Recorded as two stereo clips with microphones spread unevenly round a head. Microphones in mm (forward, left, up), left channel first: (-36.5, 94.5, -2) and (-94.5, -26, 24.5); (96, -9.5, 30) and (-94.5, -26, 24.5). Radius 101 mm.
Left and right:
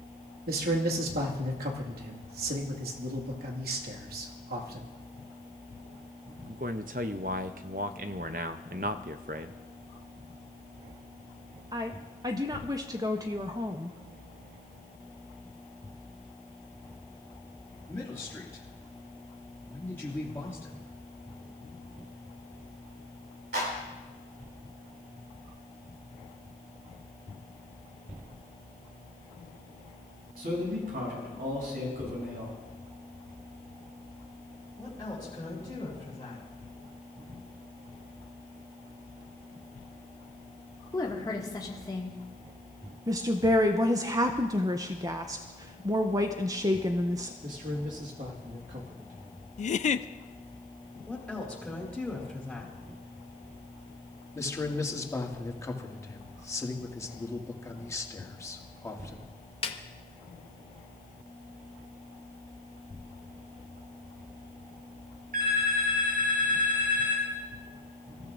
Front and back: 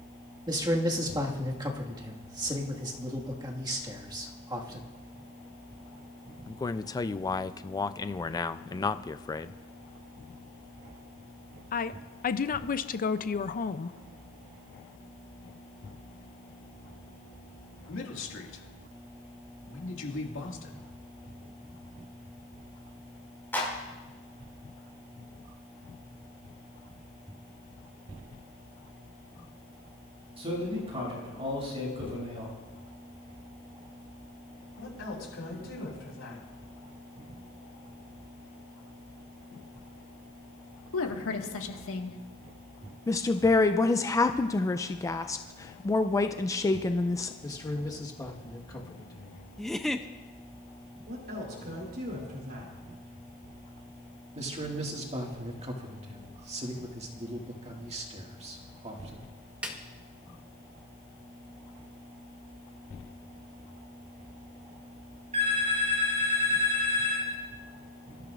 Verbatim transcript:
Mister and Missus Boffin had comforted him, sitting with his little book on these stairs, often. I'm going to tell you why I can walk anywhere now and not be afraid. I, I do not wish to go to your home. Middle Street. When did you leave Boston? So did we parted, all save Governor Hill. What else could I do after that? Who ever heard of such a thing? Mister Barry, what has happened to her? She gasped, more white and shaken than this. Mister and Missus Boffin had comforted him. What else could I do after that? Mister and Missus Boffin had comforted him, sitting with his little book on these stairs, often.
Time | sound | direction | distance
0.5 | a man speaking | 105° right | 1.8 m
6.5 | a man speaking | 65° right | 0.5 m
11.7 | a woman speaking | 40° right | 0.6 m
17.9 | a man speaking | 15° right | 2 m
23.5 | a clap | 75° right | 5.5 m
30.4 | a man speaking | 115° right | 7 m
34.8 | a woman speaking | 10° right | 7.5 m
40.9 | a woman speaking | 5° right | 1.8 m
43.1 | a woman speaking | 55° right | 0.5 m
47.4 | a man speaking | 65° right | 1.5 m
49.6 | a giggle | 95° left | 0.5 m
51.1 | a woman speaking | 145° left | 3 m
54.4 | a man speaking | 130° left | 2 m
59.6 | a snare drum | 105° left | 1.3 m
65.3 | a phone ringing | 115° right | 6.5 m